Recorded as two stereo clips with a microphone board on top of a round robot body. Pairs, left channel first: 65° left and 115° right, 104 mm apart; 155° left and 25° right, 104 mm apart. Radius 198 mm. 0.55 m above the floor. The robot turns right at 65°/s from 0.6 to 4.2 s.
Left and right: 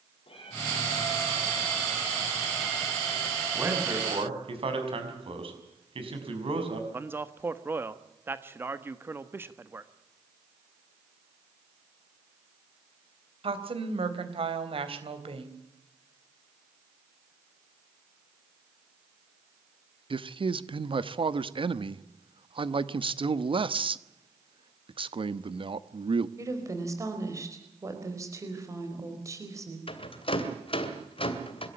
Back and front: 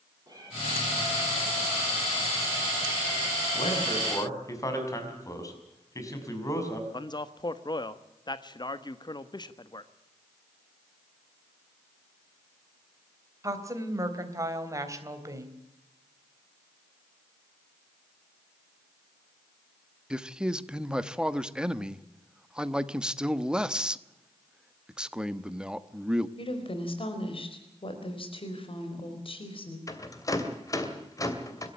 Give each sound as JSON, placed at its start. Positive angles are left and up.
{"t": 0.3, "sound": "a cat meowing", "azimuth_deg": 35, "distance_m": 7.5}
{"t": 3.5, "sound": "a man speaking", "azimuth_deg": 175, "distance_m": 5.5}
{"t": 6.9, "sound": "a man speaking", "azimuth_deg": -175, "distance_m": 1.5}
{"t": 13.4, "sound": "a woman speaking", "azimuth_deg": -85, "distance_m": 3.5}
{"t": 20.1, "sound": "a man speaking", "azimuth_deg": -105, "distance_m": 1.4}
{"t": 26.4, "sound": "a woman speaking", "azimuth_deg": -170, "distance_m": 4.5}
{"t": 29.9, "sound": "a rattle", "azimuth_deg": 100, "distance_m": 2.5}